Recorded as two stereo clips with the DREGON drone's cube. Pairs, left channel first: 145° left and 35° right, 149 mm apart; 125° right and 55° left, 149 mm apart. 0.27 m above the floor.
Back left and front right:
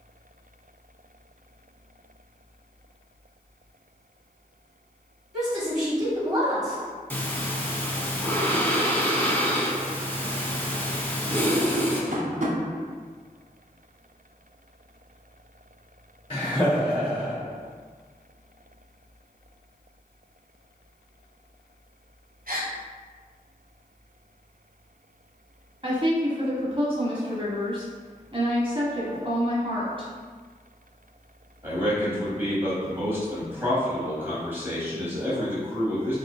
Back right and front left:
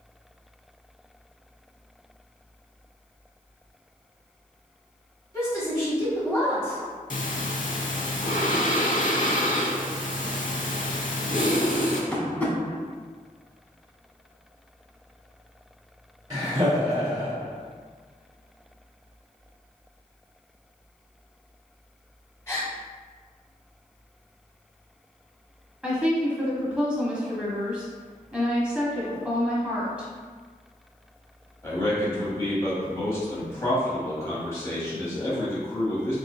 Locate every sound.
5.3 s a woman speaking: 115° right, 1.4 m
7.1 s breathing: 140° right, 0.6 m
12.1 s tapping: 45° right, 0.7 m
16.3 s laughter: 105° left, 1.2 m
22.5 s a gasp: 50° right, 1.0 m
25.8 s a woman speaking: 20° right, 1.1 m
31.6 s a man speaking: 85° right, 0.9 m